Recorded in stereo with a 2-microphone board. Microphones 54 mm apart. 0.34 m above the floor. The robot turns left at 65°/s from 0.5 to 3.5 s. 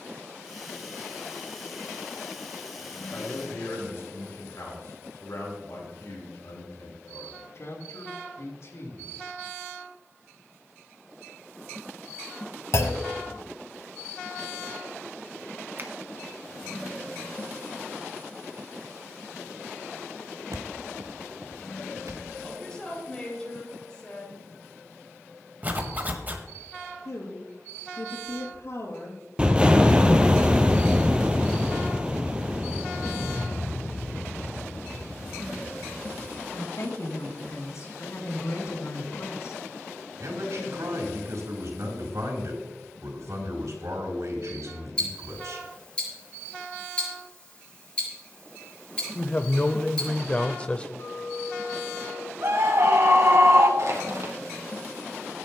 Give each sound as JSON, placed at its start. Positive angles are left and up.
{"t": 3.1, "sound": "a man speaking", "side_deg": 35, "distance_m": 5.0}
{"t": 7.5, "sound": "a man speaking", "side_deg": 60, "distance_m": 3.5}
{"t": 12.7, "sound": "a clunk", "side_deg": 60, "distance_m": 1.5}
{"t": 15.8, "sound": "a finger snap", "side_deg": -45, "distance_m": 2.0}
{"t": 20.5, "sound": "footsteps", "side_deg": -75, "distance_m": 1.5}
{"t": 22.4, "sound": "a woman speaking", "side_deg": 15, "distance_m": 7.5}
{"t": 25.6, "sound": "a zipper", "side_deg": -35, "distance_m": 1.9}
{"t": 27.1, "sound": "a woman speaking", "side_deg": 60, "distance_m": 6.0}
{"t": 29.4, "sound": "an explosion", "side_deg": -20, "distance_m": 1.4}
{"t": 32.9, "sound": "an explosion", "side_deg": 35, "distance_m": 1.9}
{"t": 36.5, "sound": "a woman speaking", "side_deg": 70, "distance_m": 3.5}
{"t": 40.2, "sound": "a man speaking", "side_deg": -75, "distance_m": 4.5}
{"t": 45.0, "sound": "ticking", "side_deg": 20, "distance_m": 5.5}
{"t": 49.1, "sound": "a woman speaking", "side_deg": 20, "distance_m": 0.9}
{"t": 51.0, "sound": "a clink", "side_deg": 70, "distance_m": 3.5}
{"t": 52.4, "sound": "a scream", "side_deg": -55, "distance_m": 2.5}
{"t": 53.8, "sound": "crushing", "side_deg": -60, "distance_m": 2.5}